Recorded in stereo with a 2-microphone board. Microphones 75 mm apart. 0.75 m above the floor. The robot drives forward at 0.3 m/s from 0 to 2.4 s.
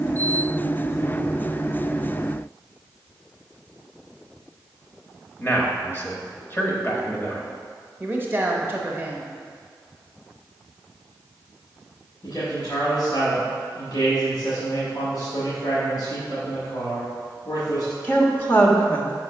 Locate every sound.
5.4 s a man speaking: 25° left (ahead or behind), 1.1 m
8.0 s a man speaking: 30° right (ahead or behind), 0.8 m
12.2 s a man speaking: 55° left (ahead or behind), 2 m
18.0 s a woman speaking: 20° left (ahead or behind), 1.1 m